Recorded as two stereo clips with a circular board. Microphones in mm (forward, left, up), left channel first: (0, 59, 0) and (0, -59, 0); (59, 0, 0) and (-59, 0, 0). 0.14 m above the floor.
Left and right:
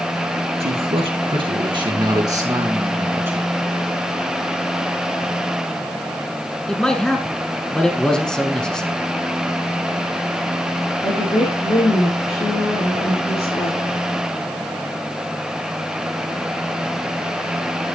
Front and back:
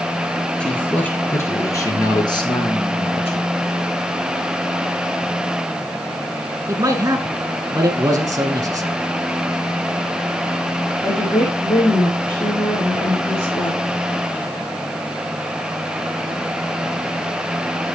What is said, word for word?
Die fluff-petal signaled slamming. It might happen, but it wasn't so necessary. As a great wind, shiver and endless light.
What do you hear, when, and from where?
0.6 s a man speaking: 80° right, 3 m; by 3.5 s 20° right, 3 m
6.7 s a man speaking: 165° left, 1.4 m
11.0 s a woman speaking: 55° left, 6 m